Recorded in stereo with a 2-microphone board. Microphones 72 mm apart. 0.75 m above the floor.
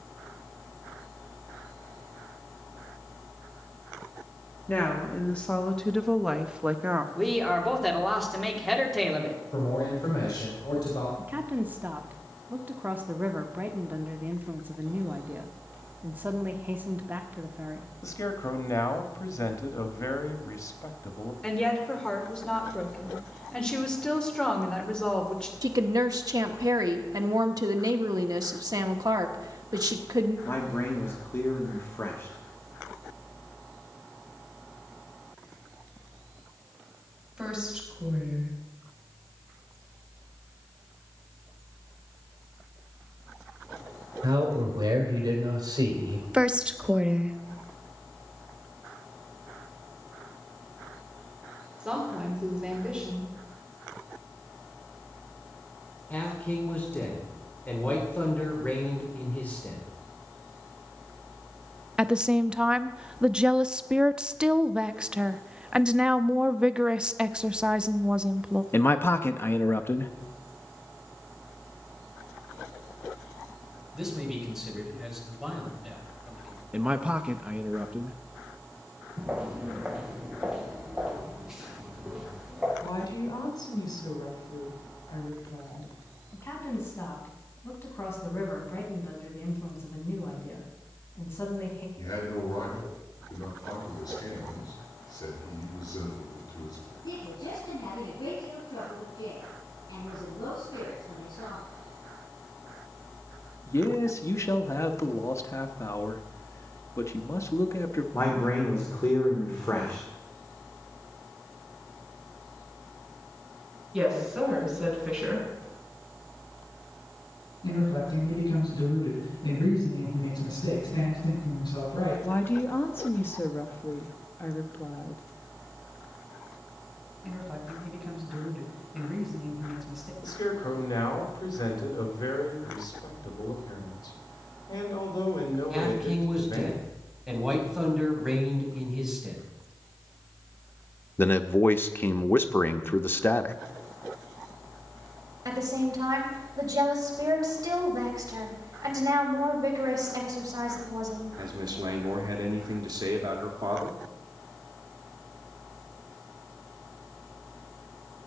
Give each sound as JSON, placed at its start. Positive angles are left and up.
{"t": 4.7, "sound": "a woman speaking", "side_deg": 25, "distance_m": 1.5}
{"t": 7.2, "sound": "a man speaking", "side_deg": 0, "distance_m": 2.5}
{"t": 9.5, "sound": "a man speaking", "side_deg": 70, "distance_m": 3.0}
{"t": 11.2, "sound": "a woman speaking", "side_deg": -25, "distance_m": 1.0}
{"t": 18.0, "sound": "a man speaking", "side_deg": 45, "distance_m": 1.2}
{"t": 21.4, "sound": "a woman speaking", "side_deg": 10, "distance_m": 2.5}
{"t": 25.6, "sound": "a woman speaking", "side_deg": -60, "distance_m": 1.2}
{"t": 30.4, "sound": "a man speaking", "side_deg": 35, "distance_m": 1.6}
{"t": 37.4, "sound": "a woman speaking", "side_deg": -10, "distance_m": 5.0}
{"t": 44.2, "sound": "a man speaking", "side_deg": -75, "distance_m": 3.0}
{"t": 46.3, "sound": "a woman speaking", "side_deg": -15, "distance_m": 0.8}
{"t": 51.8, "sound": "a woman speaking", "side_deg": -15, "distance_m": 2.5}
{"t": 56.1, "sound": "a man speaking", "side_deg": 25, "distance_m": 2.5}
{"t": 62.0, "sound": "a woman speaking", "side_deg": -15, "distance_m": 0.5}
{"t": 68.7, "sound": "a man speaking", "side_deg": 30, "distance_m": 0.7}
{"t": 73.9, "sound": "a man speaking", "side_deg": -5, "distance_m": 4.0}
{"t": 76.7, "sound": "a man speaking", "side_deg": -15, "distance_m": 0.6}
{"t": 79.2, "sound": "footsteps", "side_deg": -20, "distance_m": 2.5}
{"t": 82.8, "sound": "a woman speaking", "side_deg": 75, "distance_m": 3.5}
{"t": 86.3, "sound": "a woman speaking", "side_deg": 40, "distance_m": 5.0}
{"t": 92.0, "sound": "a man speaking", "side_deg": 70, "distance_m": 8.5}
{"t": 97.0, "sound": "a woman speaking", "side_deg": 85, "distance_m": 7.0}
{"t": 103.7, "sound": "a man speaking", "side_deg": 40, "distance_m": 1.0}
{"t": 108.1, "sound": "a man speaking", "side_deg": 40, "distance_m": 1.8}
{"t": 113.9, "sound": "a woman speaking", "side_deg": -10, "distance_m": 6.5}
{"t": 117.6, "sound": "a man speaking", "side_deg": 85, "distance_m": 8.5}
{"t": 122.2, "sound": "a woman speaking", "side_deg": 30, "distance_m": 1.2}
{"t": 127.2, "sound": "a man speaking", "side_deg": 0, "distance_m": 4.5}
{"t": 130.2, "sound": "a man speaking", "side_deg": 75, "distance_m": 3.0}
{"t": 135.7, "sound": "a man speaking", "side_deg": -5, "distance_m": 4.0}
{"t": 141.2, "sound": "a man speaking", "side_deg": 30, "distance_m": 0.7}
{"t": 145.4, "sound": "a woman speaking", "side_deg": -60, "distance_m": 4.0}
{"t": 151.4, "sound": "a man speaking", "side_deg": -70, "distance_m": 1.7}